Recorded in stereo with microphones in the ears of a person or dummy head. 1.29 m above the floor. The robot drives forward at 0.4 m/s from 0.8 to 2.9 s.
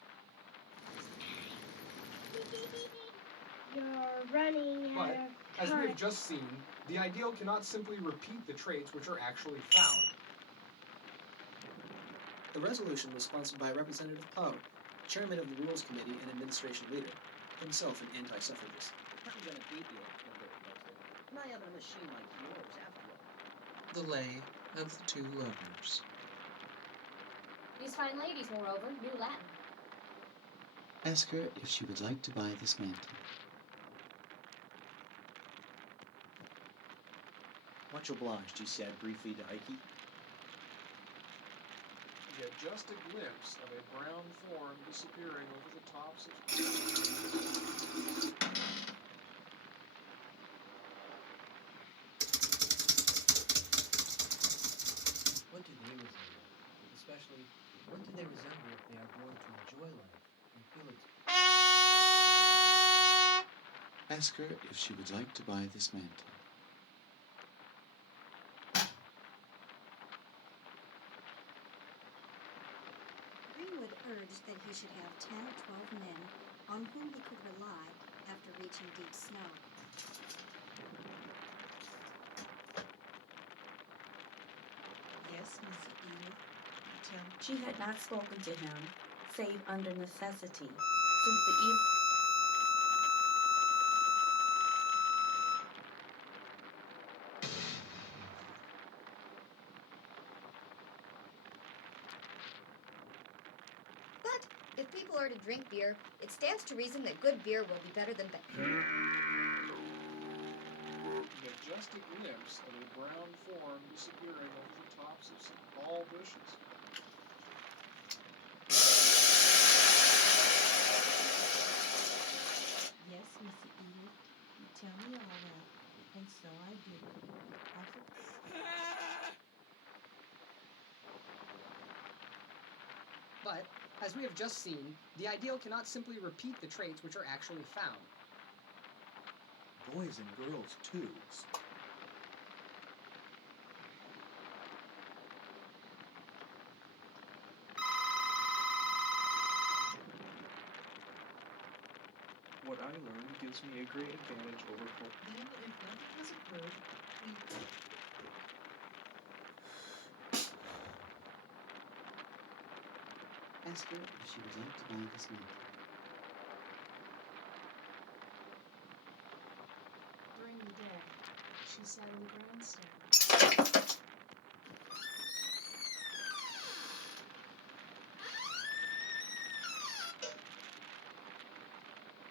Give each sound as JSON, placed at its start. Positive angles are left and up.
{"t": 1.2, "sound": "a child speaking", "side_deg": 55, "distance_m": 0.8}
{"t": 4.9, "sound": "a man speaking", "side_deg": 30, "distance_m": 1.5}
{"t": 9.7, "sound": "a chime", "side_deg": 5, "distance_m": 1.6}
{"t": 12.5, "sound": "a man speaking", "side_deg": -65, "distance_m": 0.9}
{"t": 19.2, "sound": "a man speaking", "side_deg": 0, "distance_m": 0.7}
{"t": 23.9, "sound": "a woman speaking", "side_deg": -60, "distance_m": 0.7}
{"t": 27.8, "sound": "a woman speaking", "side_deg": 30, "distance_m": 1.2}
{"t": 31.0, "sound": "a man speaking", "side_deg": -40, "distance_m": 0.6}
{"t": 37.9, "sound": "a man speaking", "side_deg": 5, "distance_m": 0.6}
{"t": 42.3, "sound": "a man speaking", "side_deg": 20, "distance_m": 1.0}
{"t": 46.5, "sound": "a running tap", "side_deg": -60, "distance_m": 0.9}
{"t": 48.4, "sound": "a cupboard door", "side_deg": 55, "distance_m": 0.9}
{"t": 52.2, "sound": "typing on a keyboard", "side_deg": -55, "distance_m": 1.0}
{"t": 55.5, "sound": "a man speaking", "side_deg": -10, "distance_m": 1.2}
{"t": 61.3, "sound": "a trumpet", "side_deg": 20, "distance_m": 1.7}
{"t": 64.1, "sound": "a man speaking", "side_deg": 25, "distance_m": 0.5}
{"t": 68.7, "sound": "knocking", "side_deg": 75, "distance_m": 0.7}
{"t": 73.5, "sound": "a woman speaking", "side_deg": 55, "distance_m": 1.0}
{"t": 79.8, "sound": "a drawer", "side_deg": 30, "distance_m": 0.9}
{"t": 85.2, "sound": "a woman speaking", "side_deg": 45, "distance_m": 1.2}
{"t": 87.4, "sound": "a woman speaking", "side_deg": -5, "distance_m": 1.1}
{"t": 90.8, "sound": "a violin", "side_deg": 55, "distance_m": 0.6}
{"t": 97.4, "sound": "an explosion", "side_deg": 60, "distance_m": 0.8}
{"t": 104.2, "sound": "a woman speaking", "side_deg": 65, "distance_m": 0.7}
{"t": 108.5, "sound": "singing", "side_deg": -30, "distance_m": 1.1}
{"t": 111.3, "sound": "a man speaking", "side_deg": -30, "distance_m": 0.7}
{"t": 116.9, "sound": "tearing paper", "side_deg": 10, "distance_m": 1.8}
{"t": 118.7, "sound": "boiling", "side_deg": 50, "distance_m": 0.9}
{"t": 123.0, "sound": "a woman speaking", "side_deg": 30, "distance_m": 1.1}
{"t": 128.1, "sound": "a gasp", "side_deg": 50, "distance_m": 0.6}
{"t": 133.4, "sound": "a man speaking", "side_deg": 15, "distance_m": 0.6}
{"t": 139.8, "sound": "a man speaking", "side_deg": 55, "distance_m": 1.0}
{"t": 141.5, "sound": "a whoosh", "side_deg": 45, "distance_m": 0.6}
{"t": 147.8, "sound": "a phone ringing", "side_deg": 0, "distance_m": 0.7}
{"t": 152.6, "sound": "a man speaking", "side_deg": -5, "distance_m": 0.7}
{"t": 155.2, "sound": "a woman speaking", "side_deg": 10, "distance_m": 1.5}
{"t": 157.5, "sound": "breathing", "side_deg": 25, "distance_m": 1.4}
{"t": 160.3, "sound": "a snare drum", "side_deg": -60, "distance_m": 0.7}
{"t": 163.6, "sound": "a man speaking", "side_deg": 20, "distance_m": 1.3}
{"t": 170.4, "sound": "a woman speaking", "side_deg": -60, "distance_m": 1.2}
{"t": 173.1, "sound": "breaking glass", "side_deg": 50, "distance_m": 1.1}
{"t": 174.6, "sound": "a squeak", "side_deg": 60, "distance_m": 1.1}
{"t": 180.2, "sound": "a cowbell", "side_deg": 10, "distance_m": 1.5}